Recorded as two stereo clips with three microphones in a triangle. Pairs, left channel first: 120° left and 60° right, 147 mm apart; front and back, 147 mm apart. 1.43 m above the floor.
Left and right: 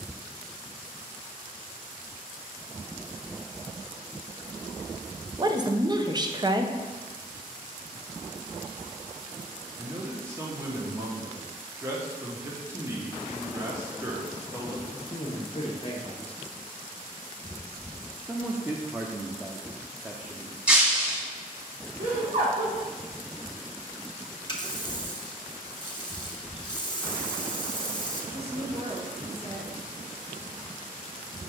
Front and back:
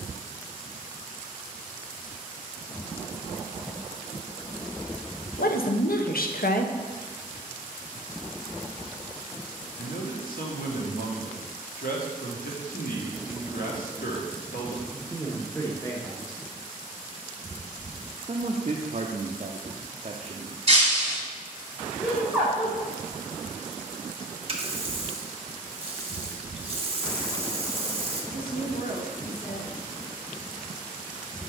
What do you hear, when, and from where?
5.4 s a woman speaking: 5° left, 0.7 m
9.8 s a man speaking: 15° left, 1.4 m
14.9 s a man speaking: 70° left, 0.9 m
18.3 s a man speaking: 140° right, 0.6 m
20.7 s breaking glass: 145° right, 1.8 m
22.0 s laughter: 80° right, 2.5 m
24.5 s a running tap: 160° left, 0.8 m
28.3 s a woman speaking: 10° right, 1.4 m